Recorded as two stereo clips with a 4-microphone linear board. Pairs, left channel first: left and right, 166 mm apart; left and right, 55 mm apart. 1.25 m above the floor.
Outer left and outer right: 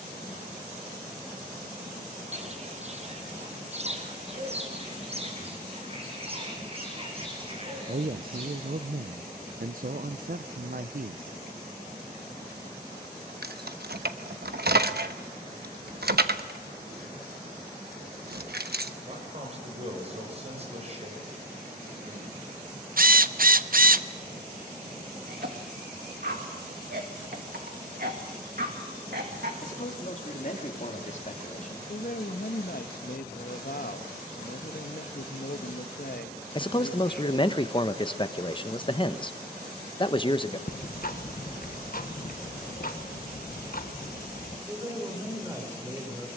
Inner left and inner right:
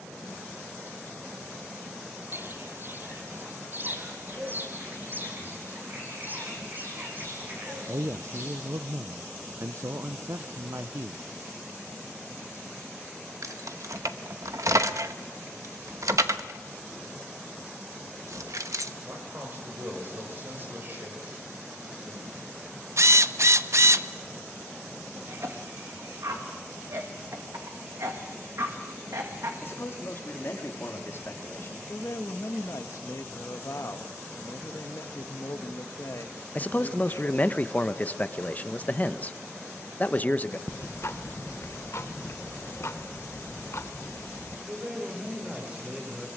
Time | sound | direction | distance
2.3 | footsteps | 40° right (ahead or behind) | 1.8 m
7.9 | a man speaking | 60° right (ahead or behind) | 0.6 m
13.4 | keys jangling | 70° right (ahead or behind) | 1.0 m
19.0 | a man speaking | 40° right (ahead or behind) | 6 m
23.0 | a drill | 60° right (ahead or behind) | 0.7 m
25.3 | a cough | 65° right (ahead or behind) | 1.8 m
29.6 | a man speaking | 50° left (ahead or behind) | 3 m
31.9 | a man speaking | 70° left (ahead or behind) | 1.6 m
36.5 | a man speaking | 30° left (ahead or behind) | 0.9 m
40.7 | ticking | 60° left (ahead or behind) | 1.2 m
44.7 | a man speaking | 15° right (ahead or behind) | 4 m